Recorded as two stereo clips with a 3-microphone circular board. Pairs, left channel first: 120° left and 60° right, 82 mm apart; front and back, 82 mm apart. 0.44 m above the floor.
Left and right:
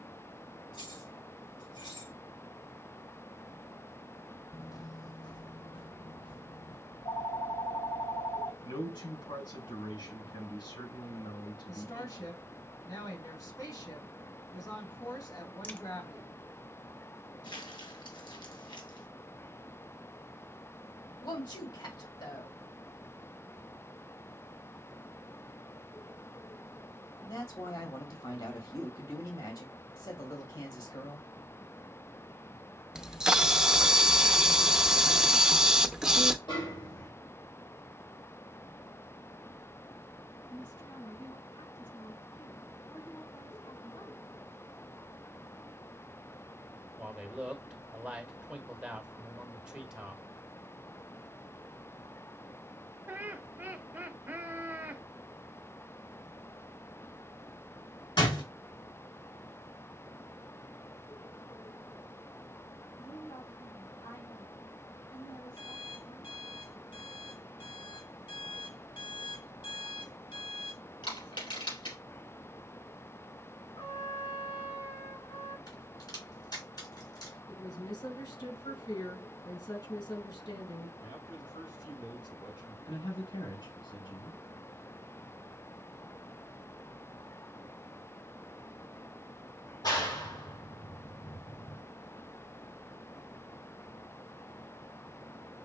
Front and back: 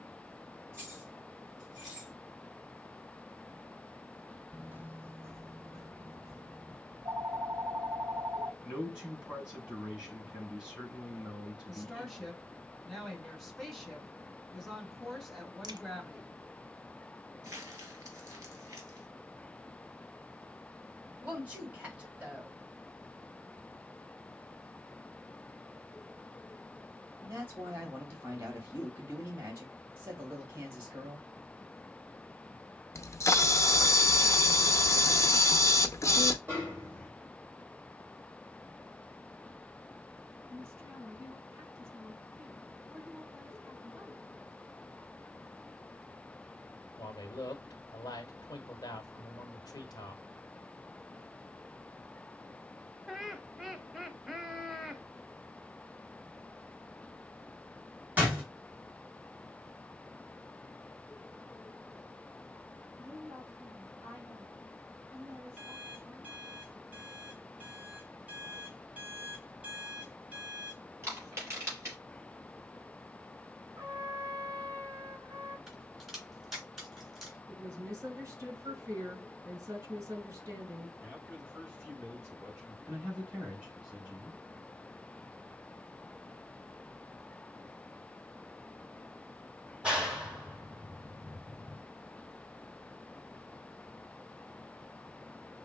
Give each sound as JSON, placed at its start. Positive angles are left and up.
{"t": 0.7, "sound": "keys jangling", "azimuth_deg": 120, "distance_m": 4.0}
{"t": 4.5, "sound": "footsteps", "azimuth_deg": 115, "distance_m": 0.5}
{"t": 6.9, "sound": "a phone ringing", "azimuth_deg": 125, "distance_m": 1.8}
{"t": 8.6, "sound": "a man speaking", "azimuth_deg": 105, "distance_m": 4.0}
{"t": 11.7, "sound": "a woman speaking", "azimuth_deg": 90, "distance_m": 2.5}
{"t": 15.6, "sound": "a crack", "azimuth_deg": -175, "distance_m": 0.6}
{"t": 17.4, "sound": "crumpling", "azimuth_deg": 130, "distance_m": 1.9}
{"t": 21.2, "sound": "a woman speaking", "azimuth_deg": 110, "distance_m": 1.9}
{"t": 27.2, "sound": "a man speaking", "azimuth_deg": 125, "distance_m": 1.9}
{"t": 33.0, "sound": "a camera shutter", "azimuth_deg": 15, "distance_m": 0.6}
{"t": 36.5, "sound": "a snare drum", "azimuth_deg": 120, "distance_m": 3.0}
{"t": 40.5, "sound": "a woman speaking", "azimuth_deg": 120, "distance_m": 5.0}
{"t": 47.0, "sound": "a man speaking", "azimuth_deg": 15, "distance_m": 1.2}
{"t": 53.1, "sound": "laughter", "azimuth_deg": -90, "distance_m": 0.9}
{"t": 58.2, "sound": "a door slam", "azimuth_deg": 115, "distance_m": 2.5}
{"t": 63.0, "sound": "a woman speaking", "azimuth_deg": 125, "distance_m": 2.5}
{"t": 65.6, "sound": "an alarm clock", "azimuth_deg": 110, "distance_m": 1.3}
{"t": 71.0, "sound": "crushing", "azimuth_deg": 120, "distance_m": 4.0}
{"t": 73.8, "sound": "a trumpet", "azimuth_deg": 135, "distance_m": 1.8}
{"t": 75.7, "sound": "a crack", "azimuth_deg": 95, "distance_m": 3.0}
{"t": 77.5, "sound": "a woman speaking", "azimuth_deg": 130, "distance_m": 1.9}
{"t": 81.0, "sound": "a man speaking", "azimuth_deg": 120, "distance_m": 4.5}
{"t": 82.9, "sound": "a man speaking", "azimuth_deg": 105, "distance_m": 3.0}
{"t": 89.8, "sound": "a clap", "azimuth_deg": 105, "distance_m": 1.8}